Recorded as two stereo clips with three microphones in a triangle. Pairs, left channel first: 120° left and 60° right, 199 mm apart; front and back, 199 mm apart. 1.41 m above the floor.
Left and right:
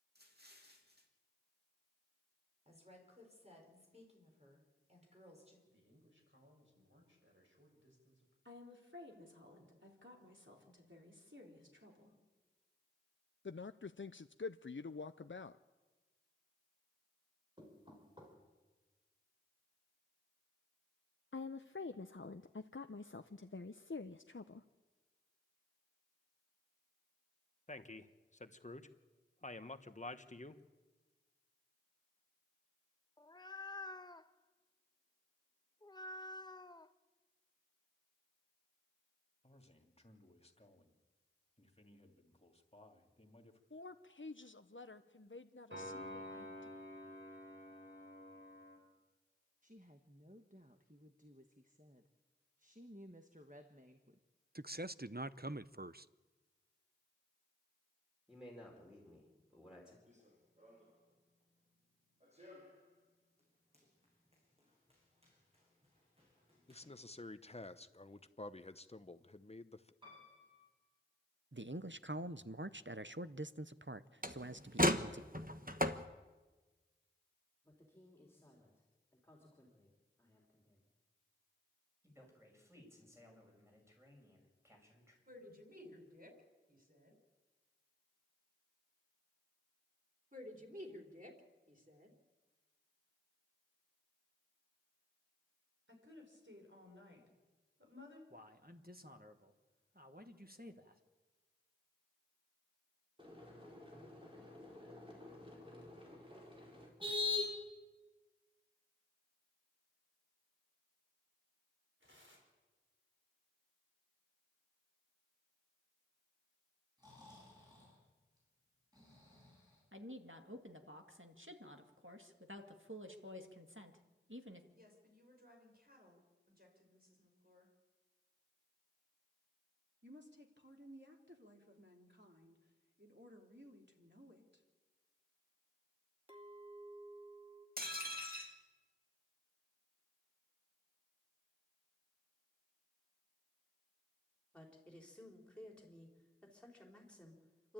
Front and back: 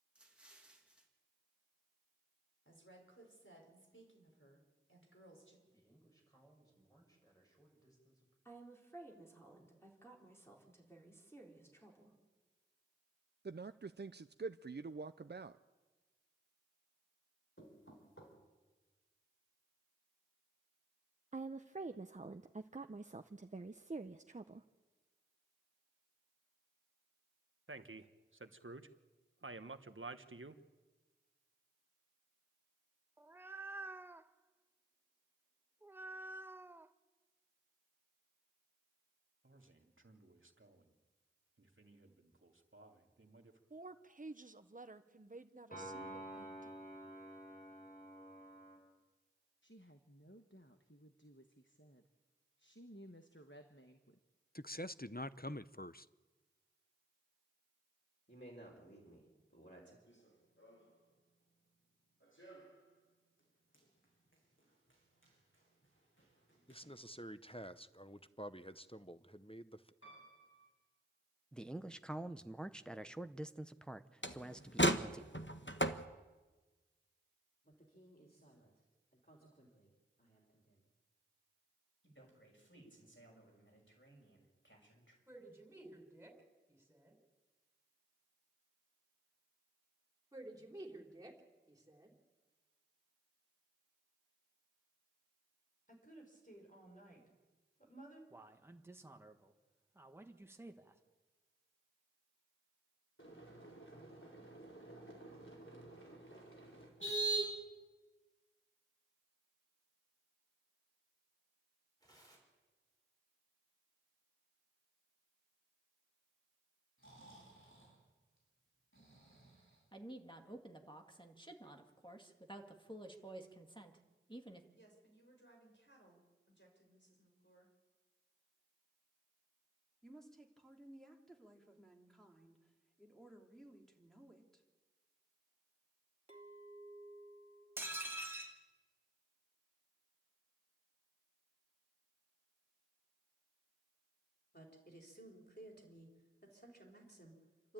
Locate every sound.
0.1 s an explosion: 95° right, 2.5 m
2.6 s a woman speaking: 5° right, 6 m
5.7 s a man speaking: 75° right, 7 m
8.4 s a woman speaking: 80° right, 4 m
13.4 s a man speaking: 140° left, 0.5 m
17.6 s knocking: 5° left, 4 m
21.3 s a woman speaking: 125° left, 0.7 m
27.7 s a man speaking: 175° left, 1.2 m
33.2 s a cat meowing: 120° left, 0.6 m
39.4 s a man speaking: straight behind, 2.5 m
43.7 s a woman speaking: 130° left, 1.1 m
45.7 s a piano: 45° right, 7 m
49.6 s a woman speaking: 15° right, 1.1 m
54.5 s a man speaking: 30° right, 0.5 m
58.3 s a man speaking: 25° left, 4 m
60.1 s running footsteps: 10° right, 3.5 m; by 67.3 s straight ahead, 9 m
66.7 s a man speaking: 65° left, 0.8 m
70.0 s a piano: 5° left, 8.5 m
71.5 s a man speaking: 85° right, 0.6 m
74.2 s a door slam: 20° right, 1.0 m
77.6 s a woman speaking: 40° left, 3.5 m
82.0 s a man speaking: 15° left, 6.5 m
85.3 s a woman speaking: 100° right, 5 m
90.3 s a woman speaking: 110° right, 3.5 m
95.9 s a woman speaking: 50° right, 5.5 m
98.3 s a man speaking: 105° right, 1.4 m
103.2 s boiling: 5° left, 4.5 m
107.0 s a car horn: 5° left, 5.5 m
112.0 s tearing paper: 70° right, 5.5 m
117.0 s snoring: 10° left, 9.5 m
119.9 s a woman speaking: 65° right, 2 m
124.8 s a woman speaking: 20° right, 5.5 m
130.0 s a woman speaking: 90° right, 3 m
136.3 s a clink: 125° right, 2.5 m
137.8 s dishes clattering: 100° right, 2 m
144.5 s a woman speaking: 35° left, 4 m